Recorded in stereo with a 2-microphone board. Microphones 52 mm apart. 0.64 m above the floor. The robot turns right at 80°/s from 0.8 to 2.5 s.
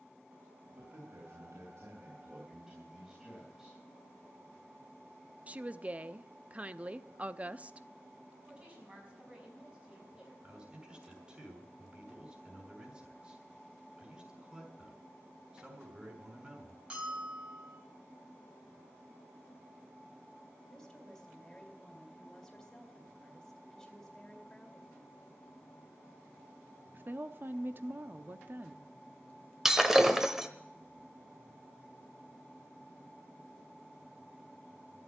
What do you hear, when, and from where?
0.8 s a man speaking: 150° right, 3.5 m; by 3.8 s 15° right, 3.5 m
5.5 s a woman speaking: 25° right (ahead or behind), 0.6 m
8.4 s a woman speaking: 25° right (ahead or behind), 5.5 m
10.4 s a man speaking: 20° right (ahead or behind), 4.5 m
16.9 s a bell: 20° right (ahead or behind), 3.5 m
20.7 s a woman speaking: 10° left (ahead or behind), 3 m
26.9 s a woman speaking: 45° right (ahead or behind), 0.9 m
29.6 s breaking glass: 10° right (ahead or behind), 1.3 m